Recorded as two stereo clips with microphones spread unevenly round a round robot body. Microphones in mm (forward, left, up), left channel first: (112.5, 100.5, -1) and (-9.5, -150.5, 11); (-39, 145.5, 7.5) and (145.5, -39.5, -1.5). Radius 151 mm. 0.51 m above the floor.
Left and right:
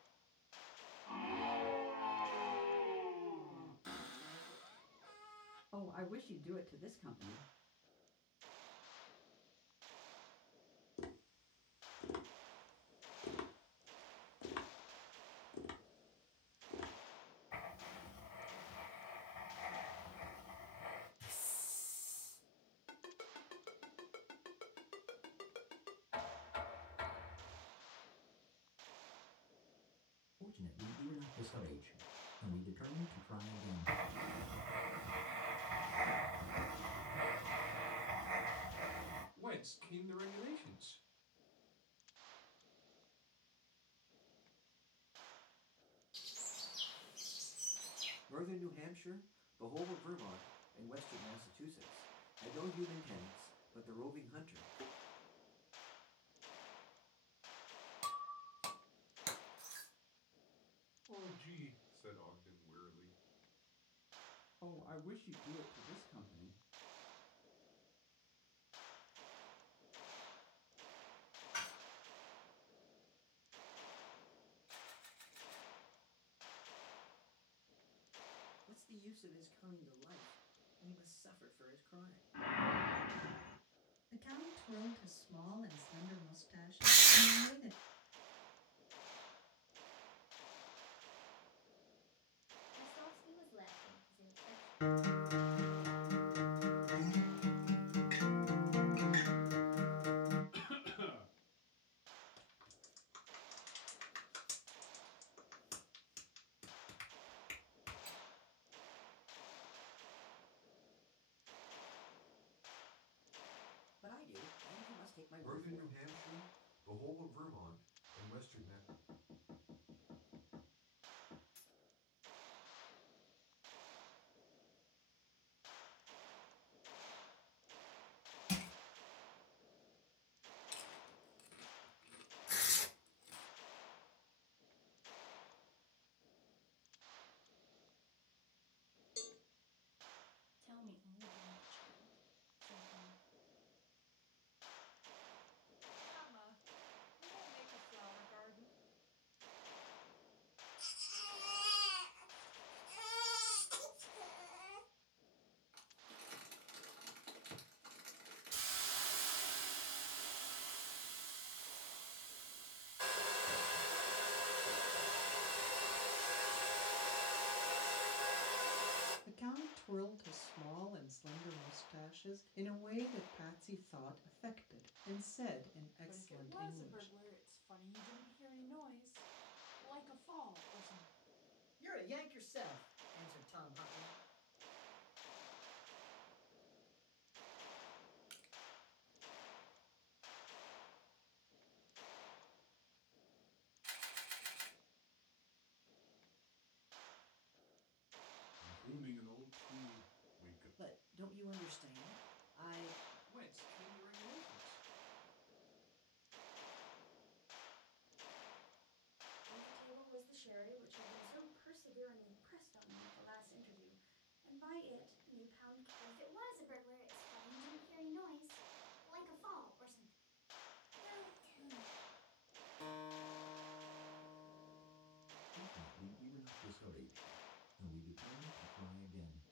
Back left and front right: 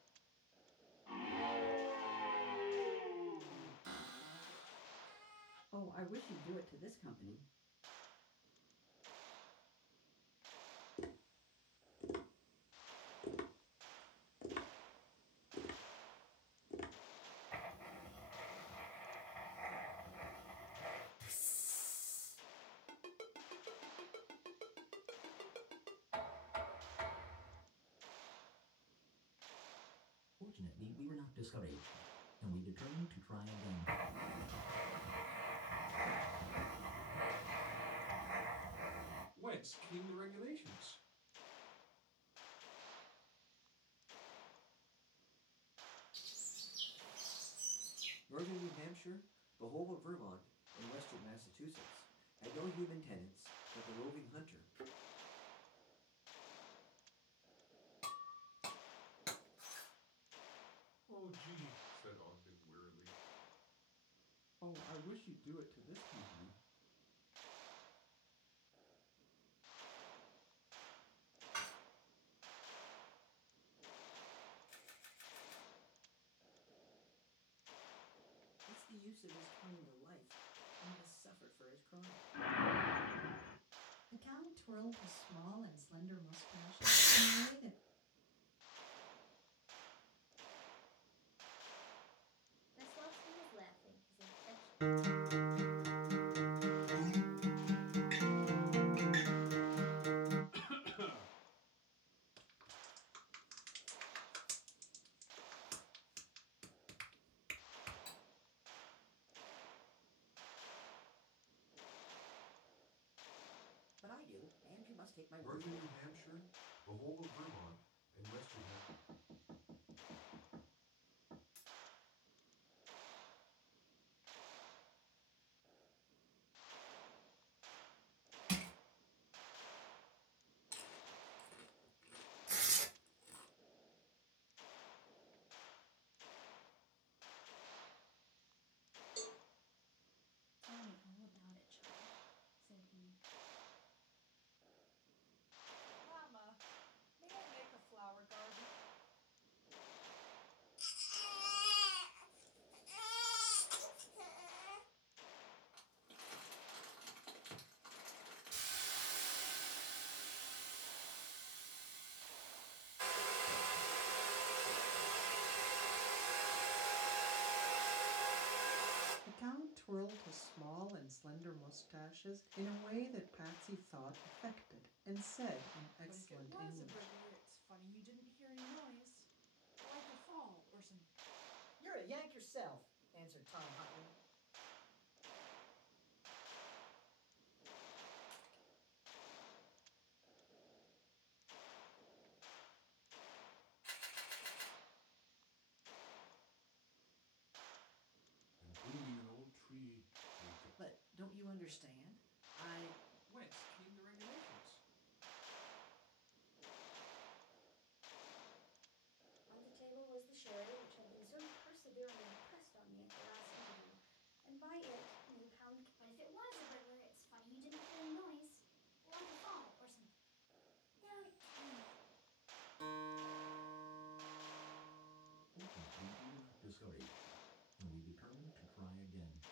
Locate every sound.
1.1 s a scream: 160° left, 2 m
3.8 s a cupboard door: 25° right, 2 m
5.7 s a man speaking: 155° left, 0.9 m
11.0 s tapping: 80° left, 0.7 m
17.5 s writing: 50° left, 1.0 m
21.2 s a hiss: 130° left, 0.8 m
22.9 s a ringtone: 20° left, 0.8 m
26.1 s knocking: 15° left, 2 m
30.4 s a man speaking: 10° right, 2.5 m
33.9 s writing: 100° right, 0.8 m
39.4 s a man speaking: 60° right, 1.3 m
46.1 s a bird: 25° right, 1.2 m
48.3 s a man speaking: 165° left, 0.8 m
54.8 s a thud: 20° right, 1.8 m
58.0 s breaking glass: 140° right, 1.1 m
61.1 s a man speaking: 145° left, 1.2 m
64.6 s a man speaking: 115° left, 0.7 m
71.5 s dishes clattering: 5° left, 2.0 m
74.7 s a camera shutter: 150° left, 2.0 m
78.7 s a man speaking: 175° left, 0.9 m
82.3 s a whoosh: 105° left, 0.6 m
84.1 s a woman speaking: 15° left, 2.5 m
86.8 s a drill: 145° right, 0.6 m
92.8 s a woman speaking: 40° left, 1.0 m
94.8 s a guitar: 20° left, 1.5 m
100.5 s a cough: 70° left, 1.2 m
102.4 s a crack: straight ahead, 1.9 m
108.0 s cutlery clinking: straight behind, 1.8 m
114.0 s a man speaking: 25° left, 0.8 m
115.4 s a man speaking: 165° right, 2 m
118.9 s knocking: 5° left, 1.4 m
121.5 s a dropped coin: 125° left, 1.0 m
128.5 s crushing: straight ahead, 2 m
130.7 s chewing: 55° left, 0.7 m
132.5 s tearing paper: 15° left, 0.8 m
139.2 s a cowbell: 15° left, 1.7 m
140.6 s a woman speaking: 140° right, 0.7 m
146.0 s a woman speaking: 20° left, 2 m
150.8 s a baby crying: 135° left, 0.7 m
155.7 s crumpling: 125° right, 1.3 m
158.5 s a hiss: 85° right, 0.5 m
163.0 s a hair dryer: 45° right, 1.0 m
169.3 s a woman speaking: 20° left, 0.8 m
176.1 s a woman speaking: 5° right, 1.1 m
181.8 s a man speaking: 20° left, 1.6 m
188.3 s crushing: 110° right, 0.6 m
193.8 s a camera shutter: 140° right, 1.0 m
198.6 s a man speaking: 150° right, 1.7 m
200.8 s a man speaking: 125° right, 0.6 m
203.3 s a man speaking: 45° right, 1.5 m
209.5 s a woman speaking: 165° right, 1.3 m
216.0 s a woman speaking: 160° right, 1.9 m
221.0 s a child speaking: 15° left, 2.5 m
222.8 s a guitar: 10° left, 1.1 m
225.6 s a man speaking: 175° right, 2 m